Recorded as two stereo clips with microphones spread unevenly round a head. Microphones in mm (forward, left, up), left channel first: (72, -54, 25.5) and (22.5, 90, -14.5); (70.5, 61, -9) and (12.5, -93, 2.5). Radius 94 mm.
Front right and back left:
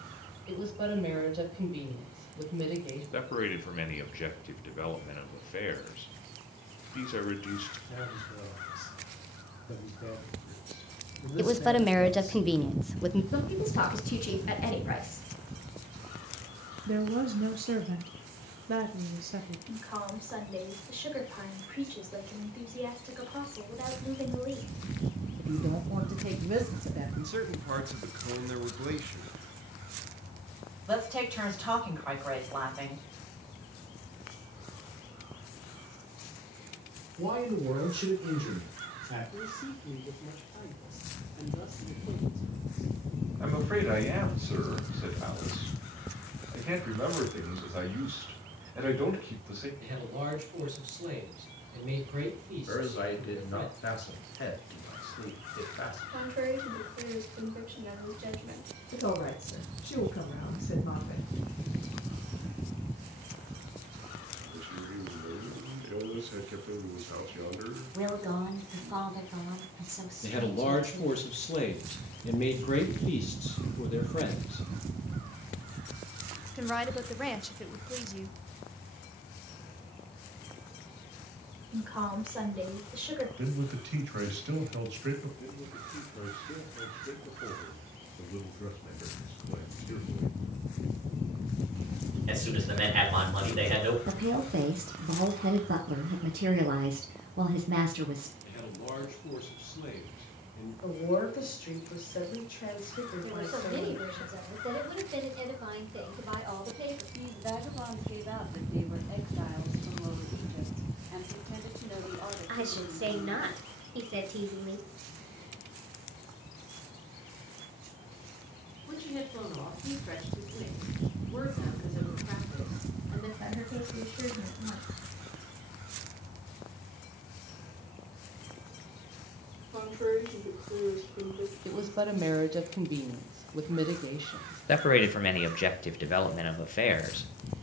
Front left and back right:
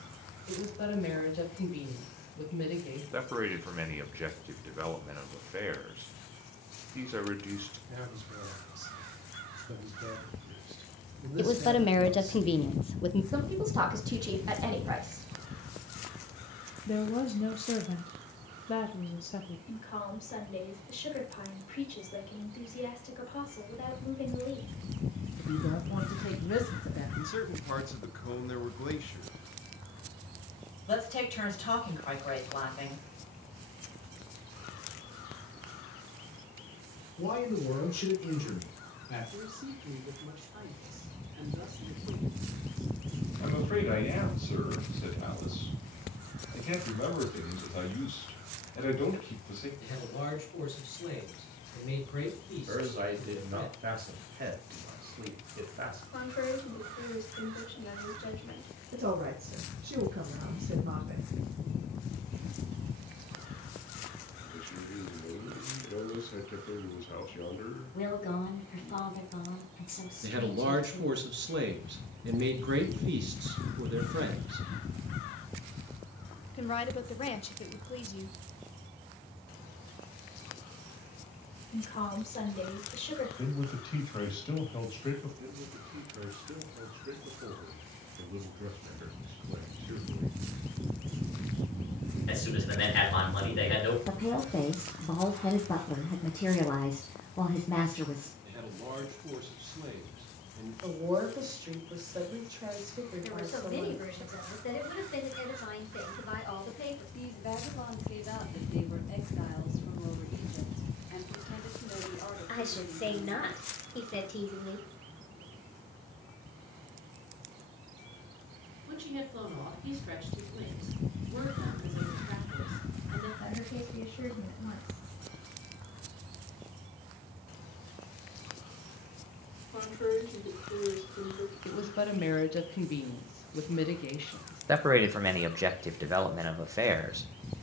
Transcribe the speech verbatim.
It was but a marriage of convenience, with mitigation. Separated from any objective development of affairs, these are reduced. It was but a marriage of convenience, with some people's talk is too cheap at any price. There was no servant. That we were settled. On calm Sundays, the sugar pine preaches like an enthusiastic apostle without moving a leaf. You don't want to take visits, Beth. In certain parts of the cone, there were glaciers. Let's take turns talking, cried Grace, laughing. Why in the world should it injure me? After a sea feed with much kindness, and thus the acquaintance ends. I'm afraid I am, sir, said Alice. I can't remember things as I used, and I don't keep the same. They had a large force of slaves. They made great feasts. Whereas I did not fasten the head to my sleeve, it fastened. Contrary to the clearest conviction of his judgment. It's all right, sir. She will come round, said Margaret. Was she really alone? Eldest had kept her to his house yonder. Will gone, her father gone, and so strange. They had a large force of slaves, and made great feasts for their friends. Can ride about the ranch if it would please you. In calm Sundays, the sugar. Then with the tea tray still held straight before. Then with the tea tray still held straight before her, the little dressmaker exclaimed tearfully. As soon as the men had my money, they had no. The pale-faced, bald-headed butler had materialized while his master was. They had a large force of slaves. And the war of the street was suddenly transfigured. There were so many versions of it that it would have been an edifying thing to buy all the paper. These vagabonds gave out that they were exiles from Lower Egypt and pretended to know the art of. I should say not, he said teasingly. When she had flown off, he stretched his wings, whirred them as if in practice, and then. But her face reassured him at once. Contrary to the clearest conviction. It was but a marriage of convenience, with mitigations. Separated from any objective development of affairs,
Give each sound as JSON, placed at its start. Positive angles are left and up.
{"t": 0.5, "sound": "a woman speaking", "azimuth_deg": 45, "distance_m": 6.5}
{"t": 3.1, "sound": "a man speaking", "azimuth_deg": -35, "distance_m": 1.3}
{"t": 7.9, "sound": "a man speaking", "azimuth_deg": -100, "distance_m": 3.0}
{"t": 11.4, "sound": "a woman speaking", "azimuth_deg": 15, "distance_m": 0.8}
{"t": 13.3, "sound": "a woman speaking", "azimuth_deg": -45, "distance_m": 2.0}
{"t": 16.9, "sound": "a woman speaking", "azimuth_deg": 115, "distance_m": 0.5}
{"t": 19.7, "sound": "a woman speaking", "azimuth_deg": 30, "distance_m": 5.0}
{"t": 25.4, "sound": "a woman speaking", "azimuth_deg": 65, "distance_m": 0.9}
{"t": 27.2, "sound": "a man speaking", "azimuth_deg": 100, "distance_m": 0.9}
{"t": 30.9, "sound": "a woman speaking", "azimuth_deg": 25, "distance_m": 6.5}
{"t": 37.2, "sound": "a man speaking", "azimuth_deg": 50, "distance_m": 4.5}
{"t": 39.3, "sound": "a man speaking", "azimuth_deg": -130, "distance_m": 3.0}
{"t": 43.4, "sound": "a man speaking", "azimuth_deg": 30, "distance_m": 6.0}
{"t": 49.8, "sound": "a man speaking", "azimuth_deg": 75, "distance_m": 4.5}
{"t": 52.7, "sound": "a man speaking", "azimuth_deg": -80, "distance_m": 2.5}
{"t": 56.1, "sound": "a woman speaking", "azimuth_deg": 85, "distance_m": 4.0}
{"t": 58.9, "sound": "a woman speaking", "azimuth_deg": -90, "distance_m": 1.4}
{"t": 64.4, "sound": "a man speaking", "azimuth_deg": 120, "distance_m": 1.6}
{"t": 67.9, "sound": "a woman speaking", "azimuth_deg": 35, "distance_m": 6.0}
{"t": 70.2, "sound": "a man speaking", "azimuth_deg": -120, "distance_m": 1.5}
{"t": 76.5, "sound": "a woman speaking", "azimuth_deg": 15, "distance_m": 0.9}
{"t": 81.7, "sound": "a woman speaking", "azimuth_deg": 25, "distance_m": 5.0}
{"t": 83.4, "sound": "a man speaking", "azimuth_deg": 135, "distance_m": 1.8}
{"t": 85.4, "sound": "a man speaking", "azimuth_deg": -120, "distance_m": 2.0}
{"t": 92.3, "sound": "a man speaking", "azimuth_deg": 70, "distance_m": 6.5}
{"t": 94.1, "sound": "a woman speaking", "azimuth_deg": 145, "distance_m": 0.9}
{"t": 98.4, "sound": "a man speaking", "azimuth_deg": -45, "distance_m": 1.9}
{"t": 100.8, "sound": "a woman speaking", "azimuth_deg": -45, "distance_m": 3.5}
{"t": 103.2, "sound": "a woman speaking", "azimuth_deg": 55, "distance_m": 3.0}
{"t": 107.1, "sound": "a woman speaking", "azimuth_deg": 35, "distance_m": 3.5}
{"t": 112.5, "sound": "a woman speaking", "azimuth_deg": 125, "distance_m": 1.8}
{"t": 118.9, "sound": "a woman speaking", "azimuth_deg": -140, "distance_m": 3.5}
{"t": 123.4, "sound": "a woman speaking", "azimuth_deg": 55, "distance_m": 6.0}
{"t": 129.7, "sound": "a woman speaking", "azimuth_deg": 60, "distance_m": 4.5}
{"t": 131.7, "sound": "a woman speaking", "azimuth_deg": 50, "distance_m": 1.4}
{"t": 134.7, "sound": "a man speaking", "azimuth_deg": -40, "distance_m": 1.0}